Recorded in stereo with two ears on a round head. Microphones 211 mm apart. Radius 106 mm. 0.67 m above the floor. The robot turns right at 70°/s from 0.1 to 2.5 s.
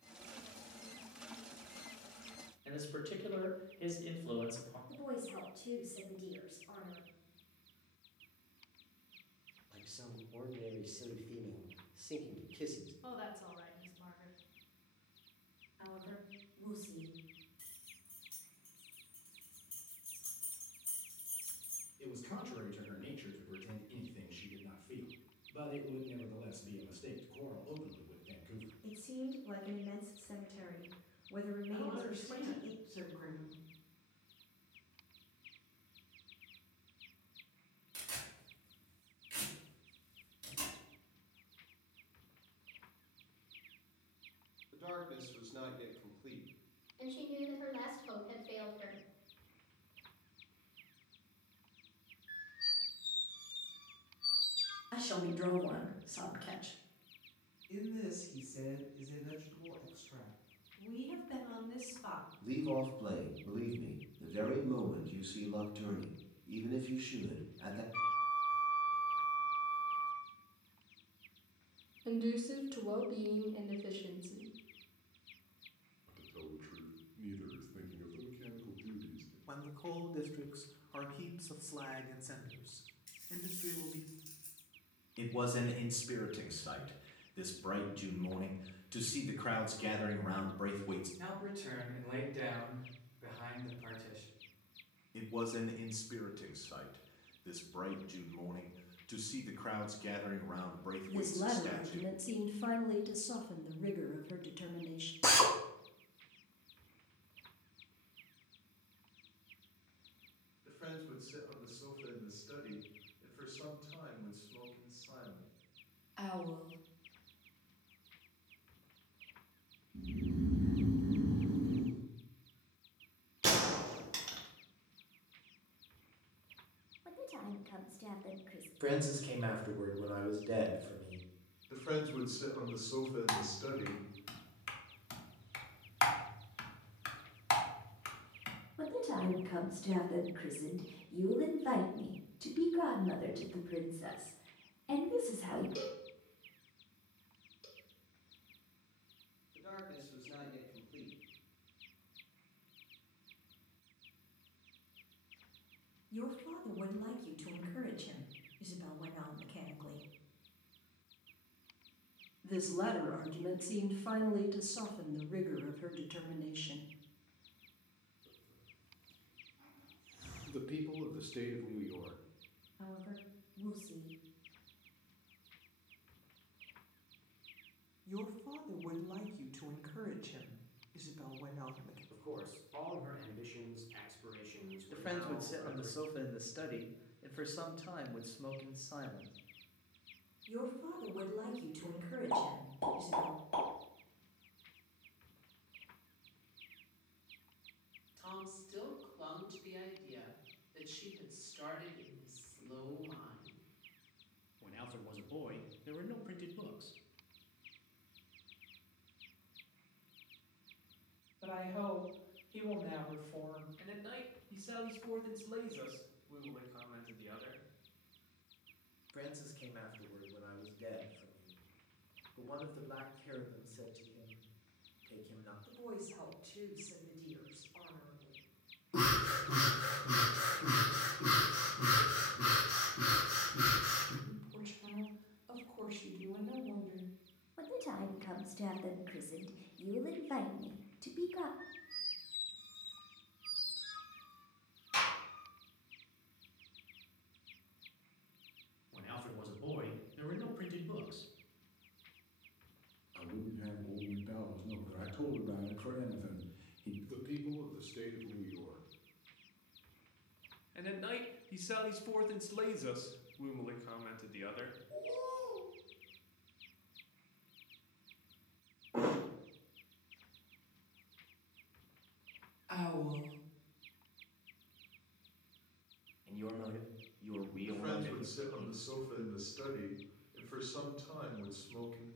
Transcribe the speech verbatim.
In this particular, his influence upon the boys helped too, said the deers, honoring. Like some ordinary silly female sinking to kisses. Oh, that's all right, Miss Margaret. However, we'll see. It was contrary to her nature to pretend anything she did not feel, but it would nevertheless be a mistake to quarrel openly with Vancouver. It seemed like an immense cemetery, where the remains were sweaty, said Graham. The darkness was not yet complete, and she knew that her last hope had failed her. I shall be draw one, sobbed Ketch. In this, he said, is a vegetable extract. We have been on this spot. Leave off play. Believe me, the very moment you see luck turning, even if you should, at that... Conducive to well-being and efficiency. To tell the truth, neither is thinking of the mechanical duties. When the coal districts are heaps of slag and cinders, industry will be... It was an inspiriting sight, this bright June morning, to see the crowds gathering around Braithwaite's... Now returned and laid down behind the partition. It was an inspiriting sight, this bright June morning, to see the crowds gathering around Braithwaite's statue. This latter argument seemed finally to soften the rigor of her determination. The friends would sit on the sofa in the study, and for some time would smoke in silence. Owl. When the time comes to have them christened. Francis came afterward when I was dead for me. The friends would sit on the sofa in the study. When the time comes to have them christened, you will invite me to be godmother to the princess. And this is how you... The darkness was not yet complete. Your father would like you to encourage him, Isabel went on mechanically. This latter argument seemed finally to soften the rigor of her determination. The people of the state of New York. However, we'll see. Your father would like you to encourage him, Isabel went on. Of course, all of her ambitions, aspirations... The friends would sit on the sofa in the study, and for some time would smoke in silence. Your father would like you to encourage him, Isabel. Tom still clung to the idea that she had started in his slow mind. When Alfred was a boy, there were no printed books. But I hope he will now reform. And at night, he sallies forth and slays us, wittily commented the other. Francis came afterward when I was dead from me. But one of the black cherubim said to him, take him not. The boys helped too, said the deers, honorably. Poor child, of course you do, and no wonder. When the time comes to have them christened, you will invite me to be God. When Alfred was a boy, there were no printed books. I wouldn't have old McDowell's know that I told about it for anything. He, the people of the state of New York. And at night, he sallies forth and slays us, gloomily commented the other. Owl. And your motive? Your real motive? Friends would sit on the sofa in the study, and for some time would smoke in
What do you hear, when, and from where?
2.6 s a man speaking: 30° left (ahead or behind), 1.3 m
4.9 s a woman speaking: 50° left (ahead or behind), 0.9 m
9.7 s a man speaking: 5° right (ahead or behind), 0.7 m
13.0 s a woman speaking: 50° left (ahead or behind), 0.8 m
15.8 s a woman speaking: 60° left (ahead or behind), 1.9 m
17.6 s keys jangling: 20° left (ahead or behind), 1.7 m
22.0 s a man speaking: 40° left (ahead or behind), 2.5 m
28.8 s a woman speaking: 10° left (ahead or behind), 0.7 m
31.7 s a woman speaking: 70° left (ahead or behind), 1.4 m
37.9 s tearing paper: 20° right (ahead or behind), 2 m
44.7 s a man speaking: 20° right (ahead or behind), 0.8 m
47.0 s a woman speaking: 25° left (ahead or behind), 2 m
52.3 s a squeak: 35° left (ahead or behind), 0.8 m
54.9 s a woman speaking: 5° left (ahead or behind), 1.2 m
57.7 s a woman speaking: 55° left (ahead or behind), 2.5 m
60.8 s a woman speaking: 65° left (ahead or behind), 1.7 m
62.4 s a man speaking: 20° right (ahead or behind), 1.0 m
67.9 s a flute: 40° left (ahead or behind), 1.7 m
72.0 s a woman speaking: 20° right (ahead or behind), 0.7 m
76.1 s a man speaking: 35° right (ahead or behind), 0.7 m
79.5 s a man speaking: 10° left (ahead or behind), 0.6 m
83.1 s a dropped coin: 20° left (ahead or behind), 1.3 m
85.2 s a man speaking: 25° left (ahead or behind), 0.8 m
91.2 s a man speaking: 5° right (ahead or behind), 1.2 m
95.1 s a man speaking: 15° left (ahead or behind), 0.5 m
101.1 s a woman speaking: 30° left (ahead or behind), 0.5 m
105.2 s a drill: 10° left (ahead or behind), 0.6 m
110.7 s a man speaking: 10° left (ahead or behind), 2.5 m
116.2 s a woman speaking: centre (ahead or behind), 0.5 m
119.9 s snoring: 25° right (ahead or behind), 2 m
123.4 s a gunshot: 15° right (ahead or behind), 0.9 m
127.0 s a woman speaking: 10° left (ahead or behind), 0.6 m
128.8 s a man speaking: 20° right (ahead or behind), 0.9 m
131.7 s a man speaking: 15° left (ahead or behind), 1.7 m
133.3 s typing on a keyboard: 45° left (ahead or behind), 0.6 m
138.8 s a woman speaking: 55° left (ahead or behind), 1.5 m
145.8 s a cowbell: 35° left (ahead or behind), 1.4 m
149.6 s a man speaking: 20° left (ahead or behind), 1.1 m
156.1 s a woman speaking: 25° left (ahead or behind), 0.9 m
162.4 s a woman speaking: 5° left (ahead or behind), 0.8 m
168.2 s a hiss: 25° right (ahead or behind), 1.4 m
170.5 s a man speaking: 5° right (ahead or behind), 0.5 m
172.8 s a woman speaking: 20° left (ahead or behind), 0.9 m
178.1 s a woman speaking: 10° right (ahead or behind), 0.5 m
182.1 s a man speaking: 10° right (ahead or behind), 1.2 m
184.9 s a man speaking: 5° left (ahead or behind), 0.5 m
190.5 s a woman speaking: 30° right (ahead or behind), 1.8 m
192.3 s a pop: 40° left (ahead or behind), 2 m
198.2 s a woman speaking: 5° right (ahead or behind), 2.5 m
204.6 s a man speaking: 35° left (ahead or behind), 0.6 m
211.4 s a woman speaking: 25° left (ahead or behind), 2 m
213.8 s a man speaking: 20° right (ahead or behind), 0.9 m
219.1 s a man speaking: 45° left (ahead or behind), 0.9 m
225.7 s a woman speaking: 10° left (ahead or behind), 1.7 m
228.9 s breathing: 65° left (ahead or behind), 1.2 m
234.2 s a woman speaking: 25° right (ahead or behind), 1.1 m
237.6 s a woman speaking: 10° left (ahead or behind), 0.6 m
241.6 s a squeak: 60° left (ahead or behind), 1.1 m
244.9 s a gunshot: 45° left (ahead or behind), 2.0 m
248.9 s a man speaking: 55° left (ahead or behind), 1.1 m
253.2 s a man speaking: 20° left (ahead or behind), 0.9 m
257.0 s a man speaking: 10° right (ahead or behind), 0.7 m
260.8 s a man speaking: 35° left (ahead or behind), 0.6 m
264.9 s a bird: 10° right (ahead or behind), 2.5 m
268.9 s a thud: 10° right (ahead or behind), 0.6 m
272.7 s a woman speaking: 40° left (ahead or behind), 1.7 m
276.3 s a man speaking: 5° right (ahead or behind), 0.6 m
277.7 s a man speaking: 5° left (ahead or behind), 1.7 m